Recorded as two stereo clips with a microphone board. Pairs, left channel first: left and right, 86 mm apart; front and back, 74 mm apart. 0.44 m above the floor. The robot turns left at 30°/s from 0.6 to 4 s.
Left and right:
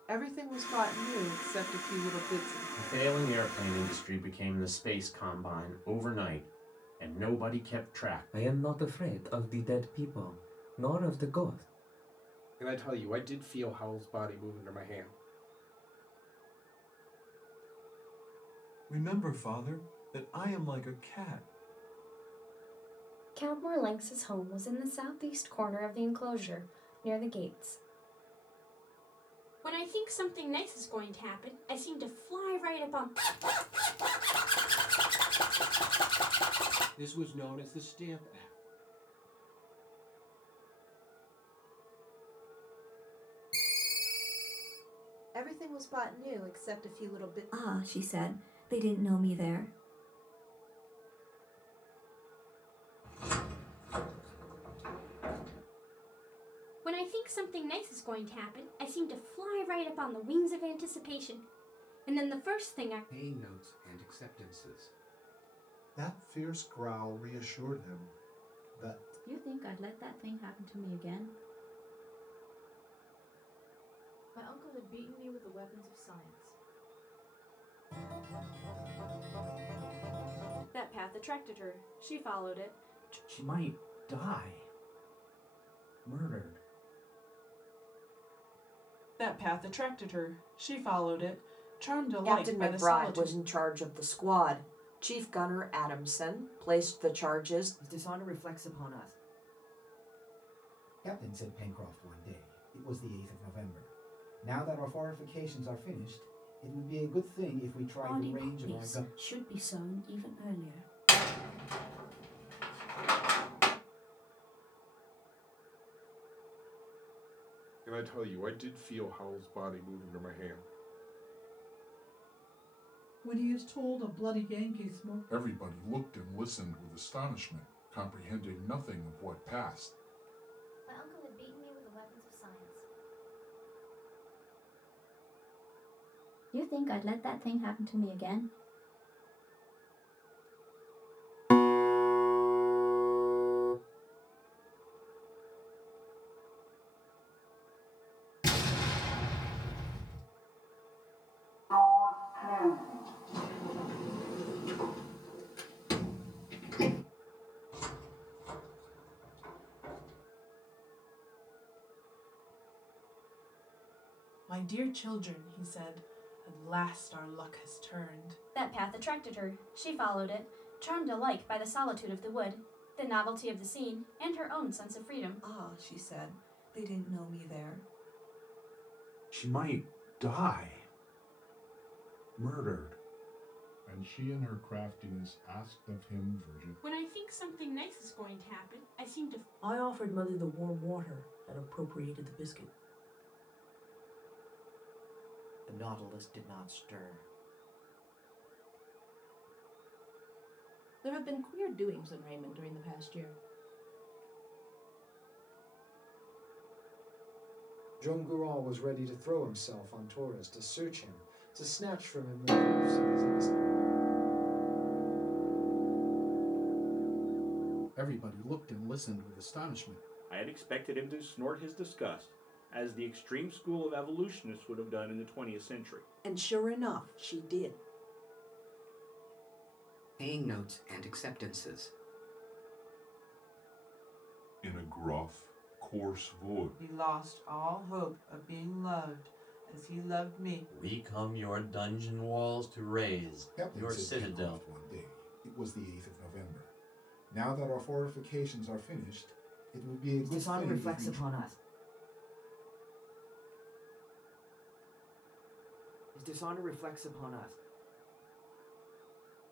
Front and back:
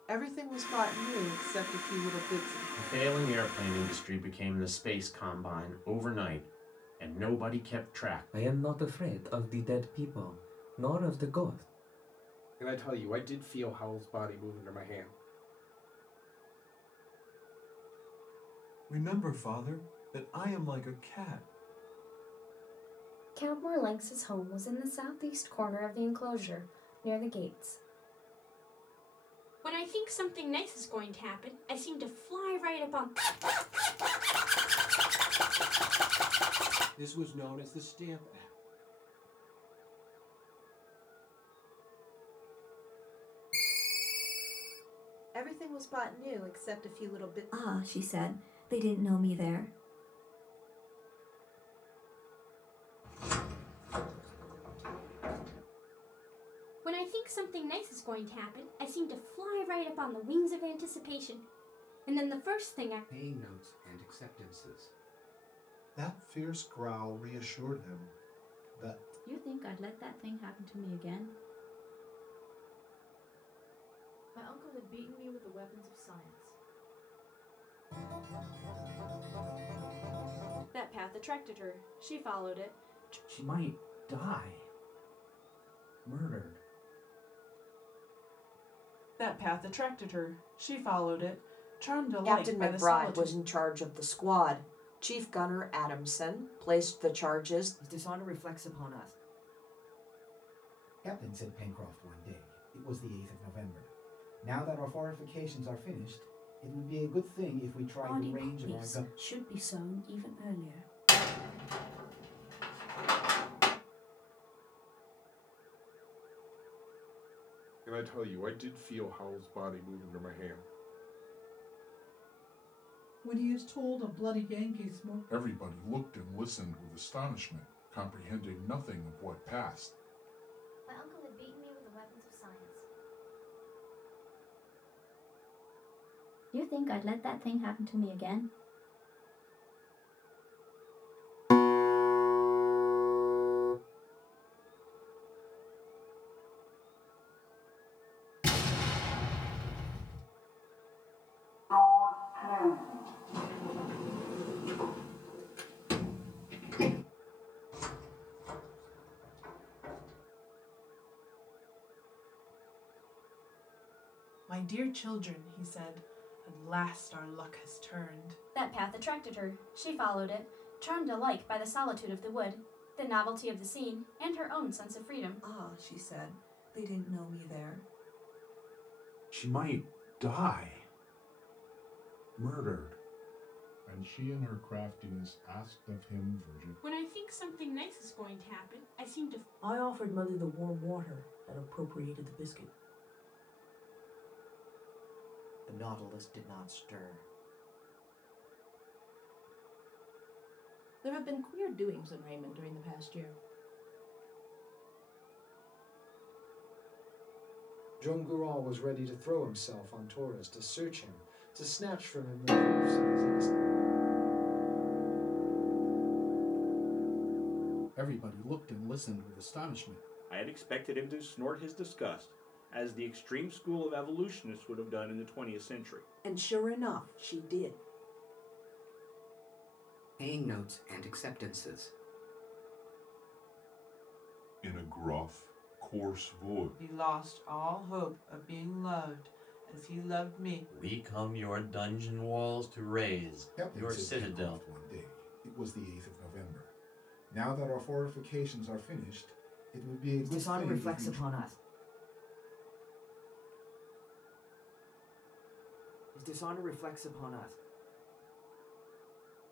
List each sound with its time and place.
0.1 s a woman speaking: 100° right, 0.8 m; by 2.7 s 160° right, 0.8 m
2.8 s a man speaking: 100° left, 2 m; by 8.2 s 65° left, 2 m
8.3 s a man speaking: 140° left, 0.9 m
12.6 s a man speaking: 10° right, 0.8 m
18.9 s a man speaking: 40° left, 1.3 m
23.4 s a woman speaking: 15° left, 1.2 m
29.6 s a woman speaking: 80° left, 1.5 m
33.2 s a zipper: 95° left, 0.7 m
37.0 s a man speaking: 150° left, 1.1 m
43.5 s a ringtone: 75° left, 1.2 m
45.3 s a woman speaking: 100° right, 1.1 m
47.5 s a woman speaking: 140° right, 1.0 m
53.0 s a cupboard door: 50° left, 1.4 m
56.9 s a woman speaking: 165° right, 0.8 m
63.1 s a man speaking: 70° left, 2.5 m
66.0 s a man speaking: 85° left, 1.7 m
69.3 s a woman speaking: 100° right, 1.0 m
74.3 s a woman speaking: 40° left, 3 m
77.9 s a guitar: 155° right, 1.2 m
80.7 s a woman speaking: 130° left, 0.8 m
83.3 s a man speaking: 50° left, 2 m
89.2 s a woman speaking: 10° left, 1.6 m
92.2 s a woman speaking: 55° right, 0.9 m
97.8 s a man speaking: 90° left, 1.8 m
101.0 s a man speaking: 70° left, 2 m
108.0 s a woman speaking: 50° left, 3 m
111.1 s a door slam: 30° left, 1.7 m
117.9 s a man speaking: 150° right, 0.8 m
123.2 s a woman speaking: 35° left, 2.5 m
125.3 s a man speaking: 40° left, 1.8 m
130.9 s a woman speaking: 60° left, 3.5 m
136.5 s a woman speaking: 50° left, 0.9 m
141.5 s a guitar: 25° left, 0.9 m
148.4 s an explosion: 65° left, 3 m
151.7 s a sliding door: 50° left, 1.4 m
157.7 s a cupboard door: 40° left, 2.5 m
164.5 s a woman speaking: 75° left, 2.5 m
168.6 s a woman speaking: 40° left, 2 m
175.4 s a woman speaking: 35° left, 2 m
179.3 s a man speaking: 45° left, 1.4 m
183.9 s a man speaking: 30° left, 2.5 m
186.8 s a woman speaking: 40° left, 2.5 m
189.6 s a woman speaking: 170° right, 1.6 m
195.7 s a man speaking: 35° right, 1.0 m
201.0 s a woman speaking: 145° right, 0.7 m
208.0 s a man speaking: 85° right, 1.3 m
212.5 s a piano: 70° left, 2.5 m
218.0 s a man speaking: 55° left, 2.5 m
220.3 s a man speaking: 55° right, 0.8 m
226.2 s a woman speaking: 10° right, 0.8 m
230.2 s a man speaking: 25° left, 0.9 m
234.6 s a man speaking: 45° left, 2.5 m
236.8 s a woman speaking: 75° right, 1.4 m
240.7 s a man speaking: 65° left, 2 m
243.6 s a man speaking: 70° left, 3 m
250.2 s a man speaking: 85° left, 1.8 m
256.1 s a man speaking: 35° right, 0.8 m